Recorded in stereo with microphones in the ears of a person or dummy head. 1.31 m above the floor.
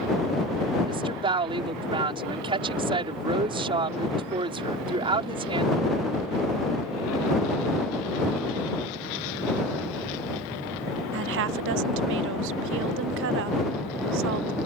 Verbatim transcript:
Mister Bowley looked round him, and catching sight of Rose Shaw move towards her, threw out his hand. Add half a dozen tomatoes, peeled and cut up, salt,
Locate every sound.
0.9 s a woman speaking: 25° right (ahead or behind)
11.1 s a woman speaking: 70° right (ahead or behind)